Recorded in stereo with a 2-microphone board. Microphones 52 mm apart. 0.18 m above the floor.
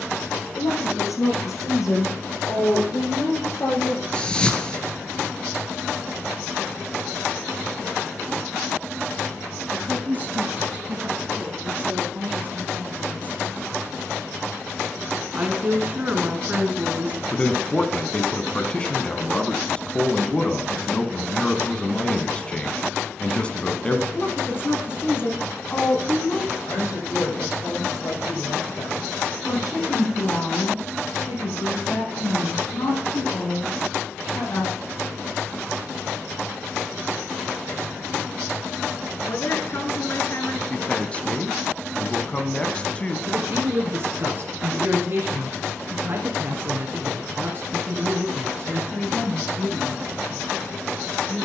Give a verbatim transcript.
Yeah, it's not the season. Or the new kind of Let me switch it because it's uh, I have some problems. I feel sure my friends will. Within a fortnight, they put a partition down Roberts's coal and wood office and opened the Mariposa Mining Exchange. And just about every... Look, it's not the season. Oh, the new... Aren't it good? It's almost like we left house. For chicken brown, take a good fat hen, not too old. Cut up. Whether it comes in my timer... She thanks me and will come next to... To the feeling of disgust and irritation, she tried to cancel an episode without speaking or looking at Sir Honey Bun's beauty mark.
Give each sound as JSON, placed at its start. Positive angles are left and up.
{"t": 0.6, "sound": "a woman speaking", "side_deg": 80, "distance_m": 8.0}
{"t": 4.1, "sound": "a whoosh", "side_deg": 15, "distance_m": 1.5}
{"t": 9.8, "sound": "a woman speaking", "side_deg": -30, "distance_m": 2.0}
{"t": 15.3, "sound": "a woman speaking", "side_deg": -25, "distance_m": 2.0}
{"t": 17.3, "sound": "a man speaking", "side_deg": 20, "distance_m": 1.3}
{"t": 24.1, "sound": "a woman speaking", "side_deg": 45, "distance_m": 2.0}
{"t": 26.6, "sound": "a woman speaking", "side_deg": 80, "distance_m": 6.0}
{"t": 29.5, "sound": "a woman speaking", "side_deg": 80, "distance_m": 6.5}
{"t": 39.3, "sound": "a woman speaking", "side_deg": 50, "distance_m": 3.0}
{"t": 40.7, "sound": "a man speaking", "side_deg": 25, "distance_m": 1.0}
{"t": 43.2, "sound": "a man speaking", "side_deg": -40, "distance_m": 2.0}
{"t": 48.9, "sound": "a woman speaking", "side_deg": 20, "distance_m": 1.7}